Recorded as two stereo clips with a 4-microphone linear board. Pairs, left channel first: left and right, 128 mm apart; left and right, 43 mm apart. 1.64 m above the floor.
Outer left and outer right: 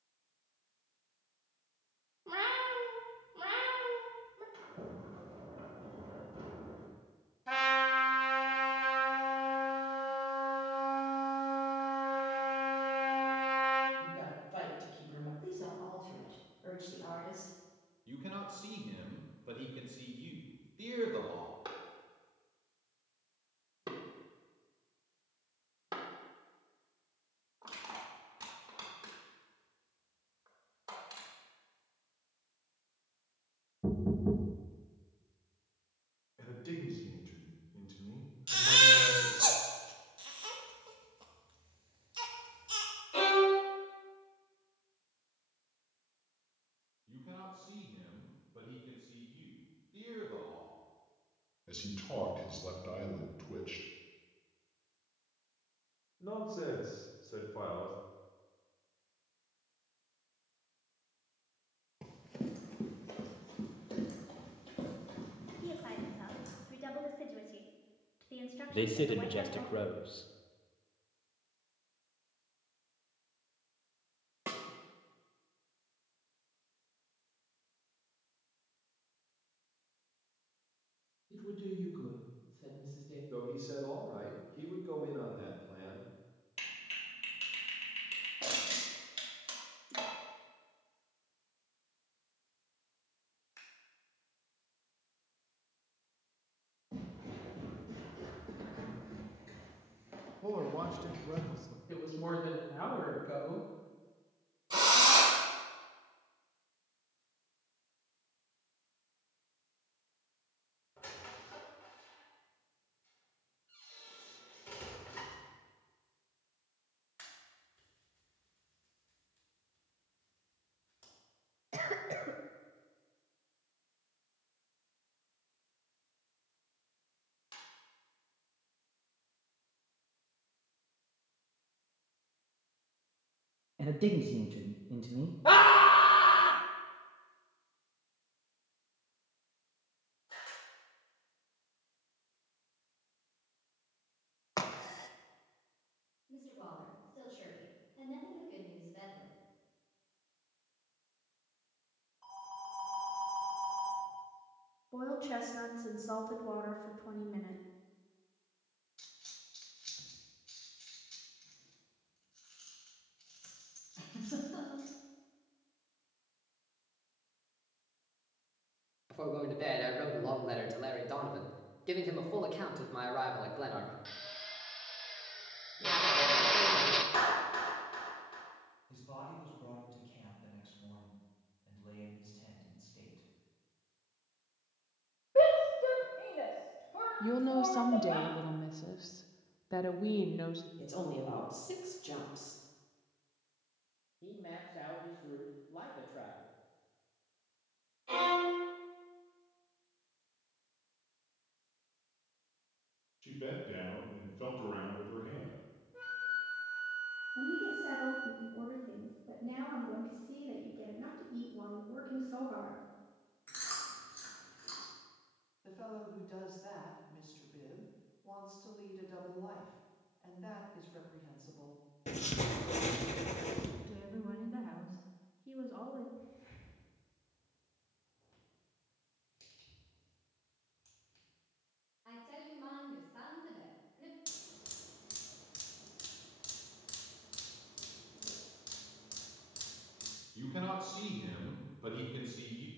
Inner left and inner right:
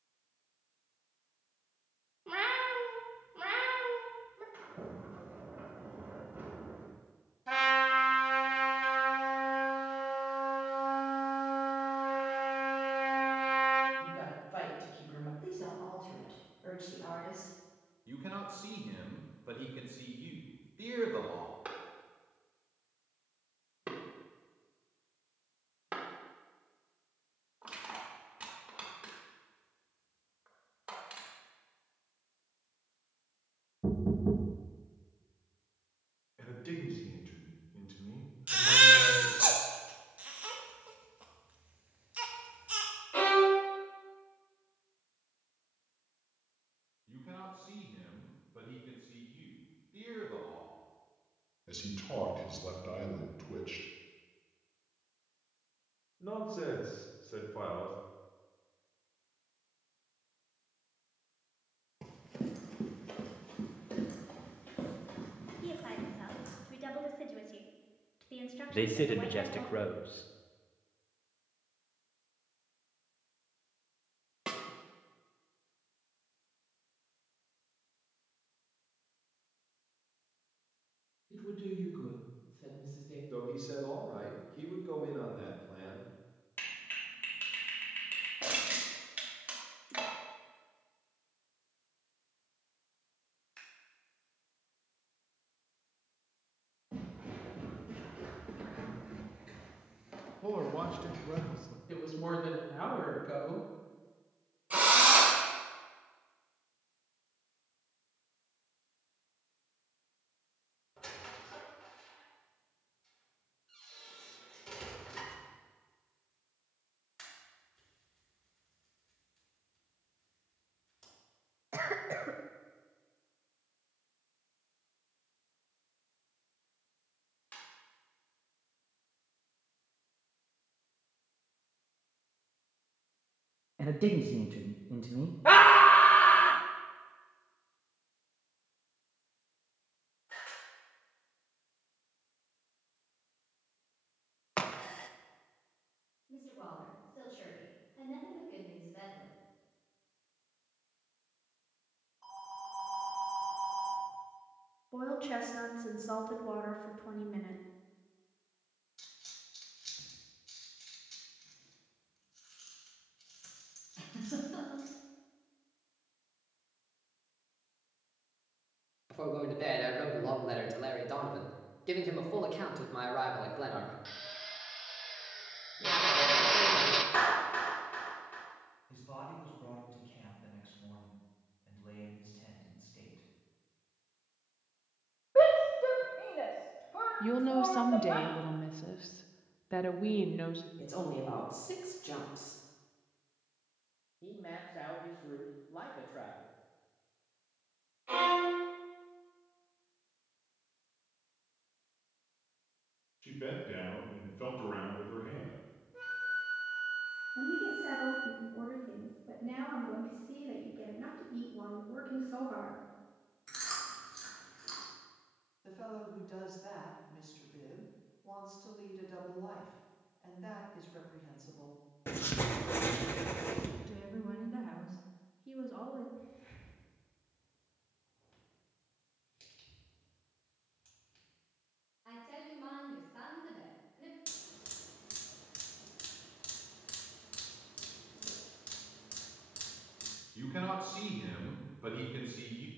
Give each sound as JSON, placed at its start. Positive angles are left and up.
{"t": 2.3, "sound": "a cat meowing", "side_deg": -25, "distance_m": 0.9}
{"t": 4.5, "sound": "a sliding door", "side_deg": -50, "distance_m": 3.0}
{"t": 7.5, "sound": "a trumpet", "side_deg": 0, "distance_m": 1.5}
{"t": 14.0, "sound": "a woman speaking", "side_deg": 85, "distance_m": 4.0}
{"t": 15.4, "sound": "a woman speaking", "side_deg": 35, "distance_m": 2.5}
{"t": 18.1, "sound": "a man speaking", "side_deg": -80, "distance_m": 1.8}
{"t": 21.6, "sound": "a clap", "side_deg": -35, "distance_m": 1.9}
{"t": 27.6, "sound": "crushing", "side_deg": -35, "distance_m": 2.5}
{"t": 33.8, "sound": "knocking", "side_deg": -10, "distance_m": 0.6}
{"t": 36.4, "sound": "a man speaking", "side_deg": 35, "distance_m": 2.5}
{"t": 38.5, "sound": "a baby crying", "side_deg": -40, "distance_m": 1.2}
{"t": 43.1, "sound": "a violin", "side_deg": 55, "distance_m": 1.3}
{"t": 47.1, "sound": "a man speaking", "side_deg": -55, "distance_m": 2.5}
{"t": 51.7, "sound": "a man speaking", "side_deg": 5, "distance_m": 2.0}
{"t": 56.2, "sound": "a man speaking", "side_deg": 35, "distance_m": 1.9}
{"t": 62.0, "sound": "running footsteps", "side_deg": -10, "distance_m": 2.0}
{"t": 65.6, "sound": "a woman speaking", "side_deg": 20, "distance_m": 1.6}
{"t": 68.7, "sound": "a man speaking", "side_deg": 45, "distance_m": 0.6}
{"t": 74.5, "sound": "a snare drum", "side_deg": -20, "distance_m": 1.1}
{"t": 81.3, "sound": "a woman speaking", "side_deg": 45, "distance_m": 4.5}
{"t": 83.3, "sound": "a man speaking", "side_deg": -20, "distance_m": 2.5}
{"t": 86.6, "sound": "a clap", "side_deg": 55, "distance_m": 1.6}
{"t": 88.4, "sound": "crushing", "side_deg": -40, "distance_m": 1.6}
{"t": 93.6, "sound": "scissors", "side_deg": 25, "distance_m": 3.5}
{"t": 96.9, "sound": "footsteps", "side_deg": -35, "distance_m": 3.0}
{"t": 100.4, "sound": "a man speaking", "side_deg": -30, "distance_m": 0.8}
{"t": 101.9, "sound": "a woman speaking", "side_deg": 25, "distance_m": 3.5}
{"t": 104.7, "sound": "a drill", "side_deg": -40, "distance_m": 4.0}
{"t": 111.0, "sound": "a squeak", "side_deg": 15, "distance_m": 1.3}
{"t": 117.2, "sound": "a pop", "side_deg": 15, "distance_m": 4.5}
{"t": 121.7, "sound": "a cough", "side_deg": -65, "distance_m": 0.7}
{"t": 127.5, "sound": "a ringtone", "side_deg": 45, "distance_m": 3.5}
{"t": 133.8, "sound": "a man speaking", "side_deg": -55, "distance_m": 0.5}
{"t": 135.4, "sound": "a scream", "side_deg": 40, "distance_m": 0.6}
{"t": 140.3, "sound": "a camera shutter", "side_deg": 45, "distance_m": 3.5}
{"t": 144.6, "sound": "a crack", "side_deg": 30, "distance_m": 0.5}
{"t": 146.3, "sound": "a woman speaking", "side_deg": 85, "distance_m": 3.5}
{"t": 152.2, "sound": "a phone ringing", "side_deg": -5, "distance_m": 4.0}
{"t": 154.9, "sound": "a woman speaking", "side_deg": 25, "distance_m": 1.8}
{"t": 159.0, "sound": "a dropped coin", "side_deg": 5, "distance_m": 2.0}
{"t": 164.0, "sound": "a giggle", "side_deg": 25, "distance_m": 2.5}
{"t": 169.1, "sound": "a man speaking", "side_deg": -5, "distance_m": 1.8}
{"t": 174.1, "sound": "a drill", "side_deg": 5, "distance_m": 0.8}
{"t": 177.1, "sound": "a clap", "side_deg": 45, "distance_m": 1.8}
{"t": 178.9, "sound": "a man speaking", "side_deg": 45, "distance_m": 3.0}
{"t": 185.3, "sound": "a shout", "side_deg": 75, "distance_m": 0.8}
{"t": 187.2, "sound": "a woman speaking", "side_deg": 30, "distance_m": 0.6}
{"t": 190.8, "sound": "a woman speaking", "side_deg": 65, "distance_m": 1.7}
{"t": 194.2, "sound": "a man speaking", "side_deg": 65, "distance_m": 1.0}
{"t": 198.1, "sound": "a violin", "side_deg": -45, "distance_m": 4.0}
{"t": 203.2, "sound": "a man speaking", "side_deg": 60, "distance_m": 2.5}
{"t": 205.9, "sound": "a flute", "side_deg": -10, "distance_m": 0.7}
{"t": 207.3, "sound": "a woman speaking", "side_deg": -40, "distance_m": 3.0}
{"t": 213.5, "sound": "chewing", "side_deg": 15, "distance_m": 3.0}
{"t": 215.6, "sound": "a woman speaking", "side_deg": 10, "distance_m": 4.0}
{"t": 222.1, "sound": "writing", "side_deg": 65, "distance_m": 0.8}
{"t": 223.8, "sound": "a woman speaking", "side_deg": -15, "distance_m": 1.7}
{"t": 226.2, "sound": "a crack", "side_deg": 30, "distance_m": 4.0}
{"t": 232.1, "sound": "a woman speaking", "side_deg": -10, "distance_m": 2.5}
{"t": 234.3, "sound": "dripping", "side_deg": 40, "distance_m": 1.4}
{"t": 240.3, "sound": "a man speaking", "side_deg": -45, "distance_m": 3.0}